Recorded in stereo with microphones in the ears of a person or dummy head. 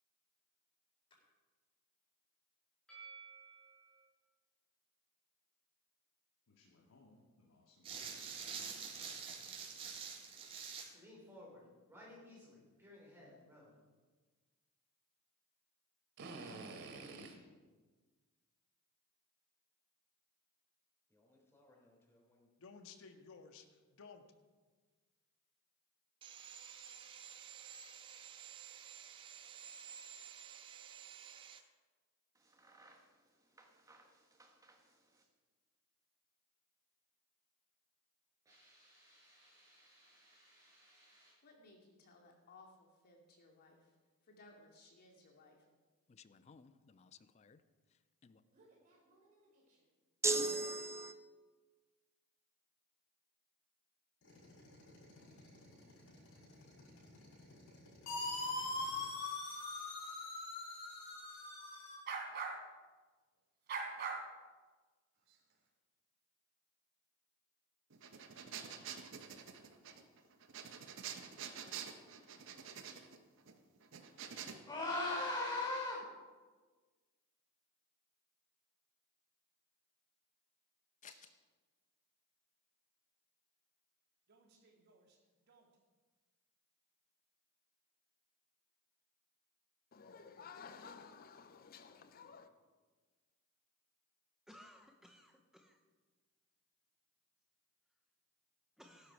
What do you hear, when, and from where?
1.1 s a splash: 30° left (ahead or behind), 4.5 m
2.9 s a bell: 5° left (ahead or behind), 8 m
6.5 s a man speaking: 75° left (ahead or behind), 2 m
7.8 s crumpling: 35° right (ahead or behind), 3.5 m
10.9 s a man speaking: 10° right (ahead or behind), 4.5 m
16.2 s a drill: 60° right (ahead or behind), 1.9 m
21.1 s a man speaking: 15° left (ahead or behind), 3.5 m
22.6 s a man speaking: 75° left (ahead or behind), 1.6 m
26.2 s sawing: 35° right (ahead or behind), 1.3 m
32.4 s a crack: 20° right (ahead or behind), 1.4 m
38.5 s a hiss: 20° right (ahead or behind), 6.5 m
41.4 s a woman speaking: 55° left (ahead or behind), 2.5 m
46.1 s a man speaking: 35° left (ahead or behind), 0.6 m
48.5 s a woman speaking: 45° right (ahead or behind), 4.5 m
50.2 s a chime: 15° right (ahead or behind), 0.5 m
54.2 s a drill: 90° left, 7.5 m
58.1 s a siren: 70° left (ahead or behind), 5 m; by 62.0 s 25° left (ahead or behind), 5.5 m
62.1 s a dog barking: 55° right (ahead or behind), 3 m
65.1 s whispering: 75° right (ahead or behind), 4 m
67.9 s breathing: 70° right (ahead or behind), 1.5 m
74.7 s a scream: 20° left (ahead or behind), 4.5 m
81.0 s scissors: 40° left (ahead or behind), 0.8 m
84.3 s a man speaking: 60° right (ahead or behind), 2.5 m
89.9 s laughter: 45° left (ahead or behind), 1.0 m
94.5 s a cough: 5° right (ahead or behind), 1.3 m